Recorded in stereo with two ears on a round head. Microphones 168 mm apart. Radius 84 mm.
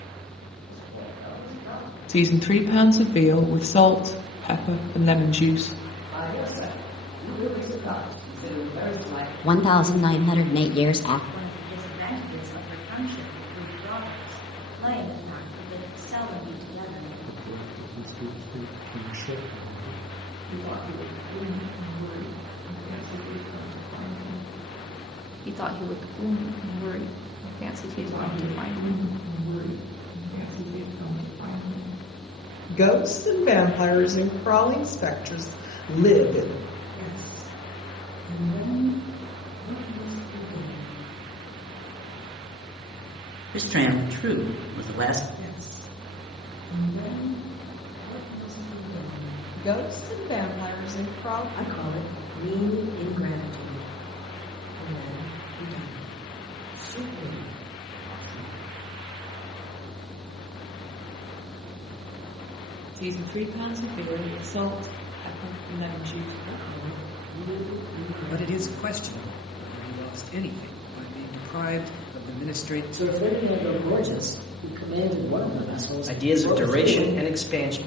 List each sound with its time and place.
0.7 s a man speaking: 75° right (ahead or behind), 4 m
2.1 s a woman speaking: 35° left (ahead or behind), 0.7 m
6.1 s a man speaking: 40° right (ahead or behind), 2.5 m
9.4 s a woman speaking: 30° left (ahead or behind), 0.6 m
11.3 s a woman speaking: 75° right (ahead or behind), 2.5 m
17.3 s a man speaking: 40° right (ahead or behind), 0.9 m
20.5 s a woman speaking: 50° right (ahead or behind), 2 m
25.4 s a woman speaking: 5° left (ahead or behind), 1.0 m
28.0 s a woman speaking: 55° right (ahead or behind), 2 m
32.7 s a woman speaking: 40° left (ahead or behind), 1.0 m
36.9 s a woman speaking: 35° right (ahead or behind), 3.5 m
43.5 s a man speaking: 65° right (ahead or behind), 1.2 m
45.4 s a woman speaking: 60° right (ahead or behind), 3 m
49.6 s a woman speaking: 20° left (ahead or behind), 1.0 m
51.5 s a woman speaking: 35° left (ahead or behind), 1.6 m
56.7 s a man speaking: 25° right (ahead or behind), 3.5 m
63.0 s a woman speaking: 35° right (ahead or behind), 1.2 m
66.4 s a woman speaking: 70° right (ahead or behind), 2.5 m
68.3 s a man speaking: 45° left (ahead or behind), 0.8 m
72.9 s a man speaking: 75° right (ahead or behind), 1.8 m
76.1 s a man speaking: centre (ahead or behind), 1.4 m